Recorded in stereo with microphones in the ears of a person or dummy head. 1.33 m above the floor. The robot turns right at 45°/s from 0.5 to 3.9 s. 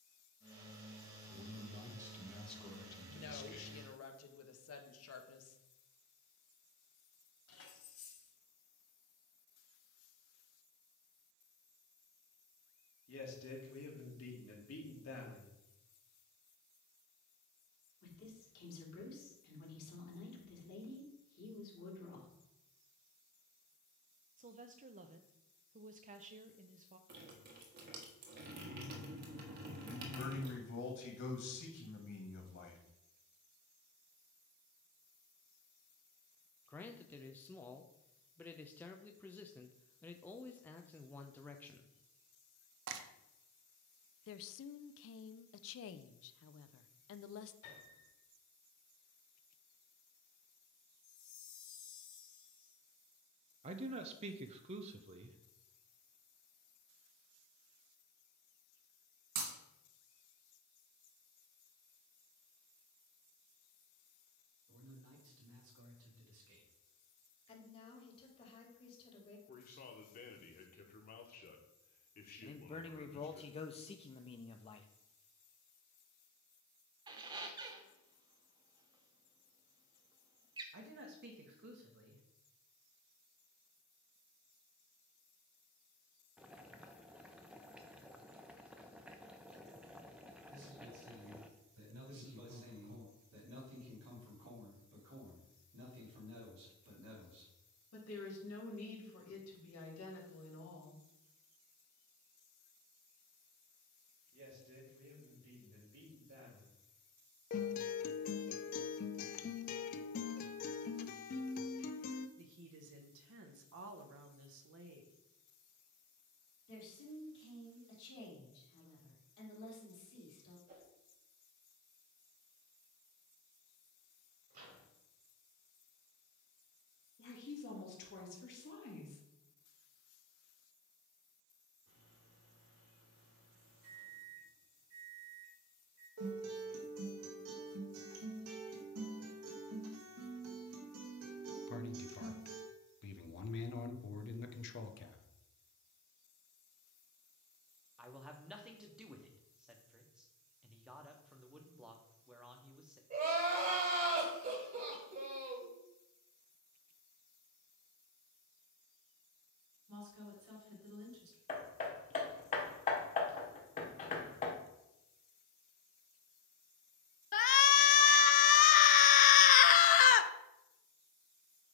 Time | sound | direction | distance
1.3 | a man speaking | 50° right | 1.5 m
3.1 | a woman speaking | 50° left | 1.0 m
7.5 | keys jangling | 80° left | 2.5 m
13.1 | a man speaking | 80° left | 2 m
18.0 | a woman speaking | 50° left (ahead or behind) | 3 m
24.4 | a woman speaking | 30° right (ahead or behind) | 0.6 m
27.1 | dripping | 55° right (ahead or behind) | 1.5 m
29.8 | a man speaking | 65° left (ahead or behind) | 1.6 m
36.7 | a man speaking | 5° left (ahead or behind) | 0.5 m
42.9 | frying | 65° right (ahead or behind) | 0.8 m
44.3 | a woman speaking | 70° left (ahead or behind) | 0.5 m
47.6 | a piano | 70° left (ahead or behind) | 4 m
51.0 | a chime | 85° left | 2.5 m
53.6 | a man speaking | 40° right (ahead or behind) | 0.5 m
59.4 | breaking glass | 55° right (ahead or behind) | 2 m
64.7 | a man speaking | 65° right (ahead or behind) | 2 m
67.5 | a woman speaking | 30° left (ahead or behind) | 2.5 m
69.5 | a man speaking | 45° left (ahead or behind) | 1.1 m
72.4 | a man speaking | 30° left (ahead or behind) | 0.7 m
77.1 | a squeak | 25° right (ahead or behind) | 0.8 m
80.7 | a man speaking | 50° right (ahead or behind) | 1.3 m
86.4 | boiling | centre (ahead or behind) | 0.5 m
90.5 | a man speaking | 70° right (ahead or behind) | 4 m
92.1 | a man speaking | 80° right | 3 m
97.9 | a woman speaking | 80° left | 3 m
104.3 | a man speaking | 55° right (ahead or behind) | 2.5 m
107.5 | a guitar | 45° left (ahead or behind) | 0.6 m
112.4 | a woman speaking | 60° right (ahead or behind) | 1.0 m
116.7 | a woman speaking | 65° left (ahead or behind) | 3.5 m
120.7 | a whoosh | 40° right (ahead or behind) | 1.4 m
124.5 | a microwave | 45° right (ahead or behind) | 2.5 m
127.2 | a woman speaking | 55° left (ahead or behind) | 2.5 m
131.9 | a microwave | 55° right (ahead or behind) | 2.5 m
136.2 | a guitar | 90° right | 1.7 m
141.7 | a man speaking | 60° left (ahead or behind) | 0.8 m
148.0 | a man speaking | centre (ahead or behind) | 1.0 m
153.1 | crying | 45° right (ahead or behind) | 1.9 m
159.9 | a woman speaking | 85° right | 4 m
161.5 | hammering | 40° left (ahead or behind) | 1.4 m
167.3 | a shout | 40° left (ahead or behind) | 0.5 m